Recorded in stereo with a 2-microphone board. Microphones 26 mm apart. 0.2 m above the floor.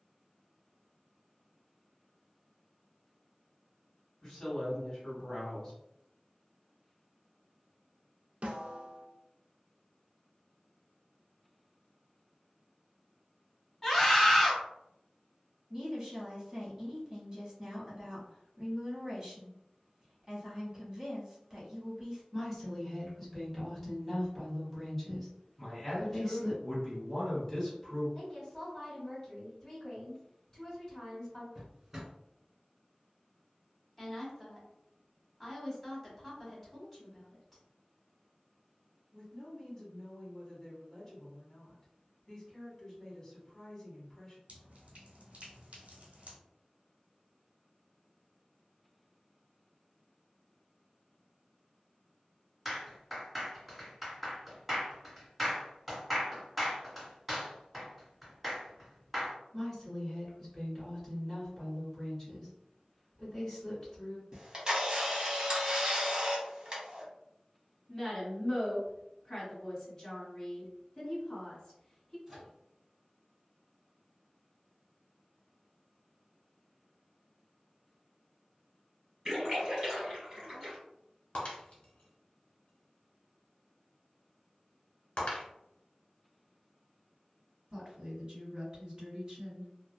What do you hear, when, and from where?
4.2 s a woman speaking: 20° left (ahead or behind), 1.7 m
8.4 s a snare drum: 50° right (ahead or behind), 0.5 m
13.8 s a scream: 15° left (ahead or behind), 1.1 m
15.7 s a woman speaking: 20° right (ahead or behind), 1.2 m
22.3 s a woman speaking: 5° left (ahead or behind), 1.2 m
25.6 s a man speaking: centre (ahead or behind), 1.3 m
28.1 s a woman speaking: 20° left (ahead or behind), 1.8 m
31.6 s a drawer: 20° right (ahead or behind), 1.4 m
34.0 s a woman speaking: centre (ahead or behind), 1.4 m
39.1 s a woman speaking: 20° left (ahead or behind), 1.2 m
44.5 s dripping: 60° right (ahead or behind), 1.3 m
52.6 s a clap: 5° right (ahead or behind), 1.8 m
59.5 s a woman speaking: 10° left (ahead or behind), 1.4 m
64.3 s a camera shutter: 30° right (ahead or behind), 0.9 m
67.9 s a woman speaking: 20° left (ahead or behind), 1.9 m
72.3 s a microwave: 15° right (ahead or behind), 1.3 m
79.2 s a splash: 25° right (ahead or behind), 1.6 m
81.3 s breaking glass: 45° left (ahead or behind), 1.0 m
87.7 s a woman speaking: 35° right (ahead or behind), 1.8 m